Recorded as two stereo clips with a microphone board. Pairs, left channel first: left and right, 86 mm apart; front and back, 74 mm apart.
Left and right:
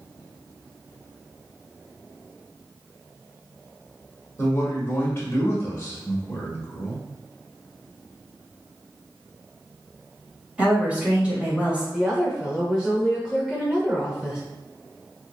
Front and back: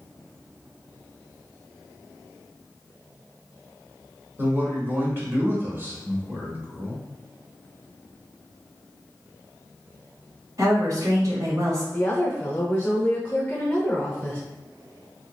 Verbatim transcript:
Then what are you going to do with us? Inquired the girl. However strange it may well seem. The other fellow was only a clerk in another office.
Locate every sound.
4.4 s a man speaking: 135° left, 1.3 m
10.6 s a woman speaking: 160° right, 1.8 m
11.9 s a woman speaking: 15° right, 0.8 m